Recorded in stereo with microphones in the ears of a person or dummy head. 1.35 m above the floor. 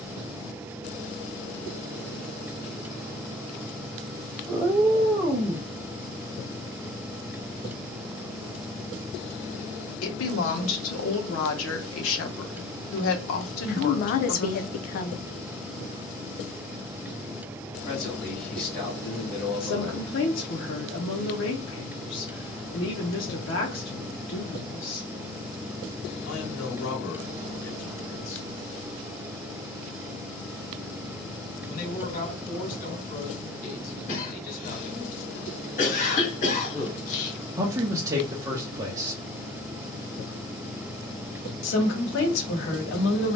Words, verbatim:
It belonged to old Roger, a shepherd, who had often How worked modest we have become. Presently, he stopped in the middle of Some a complaints were heard among the ratepayers, and even Mister Baxter would do this. I am no robber, when they were about four stone throws from the gates, they dismounted. Humphrey must take the first place. Some complaints were heard among the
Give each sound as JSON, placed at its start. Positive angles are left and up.
{"t": 4.5, "sound": "a cat meowing", "side_deg": 0, "distance_m": 0.7}
{"t": 10.0, "sound": "a woman speaking", "side_deg": 80, "distance_m": 0.9}
{"t": 13.7, "sound": "a woman speaking", "side_deg": 55, "distance_m": 0.5}
{"t": 17.9, "sound": "a man speaking", "side_deg": 45, "distance_m": 1.0}
{"t": 19.6, "sound": "a woman speaking", "side_deg": 65, "distance_m": 0.7}
{"t": 26.2, "sound": "a man speaking", "side_deg": 75, "distance_m": 1.3}
{"t": 31.7, "sound": "a man speaking", "side_deg": 50, "distance_m": 1.5}
{"t": 34.1, "sound": "a cough", "side_deg": 45, "distance_m": 1.5}
{"t": 37.6, "sound": "a man speaking", "side_deg": -20, "distance_m": 0.6}
{"t": 41.6, "sound": "a woman speaking", "side_deg": 70, "distance_m": 1.3}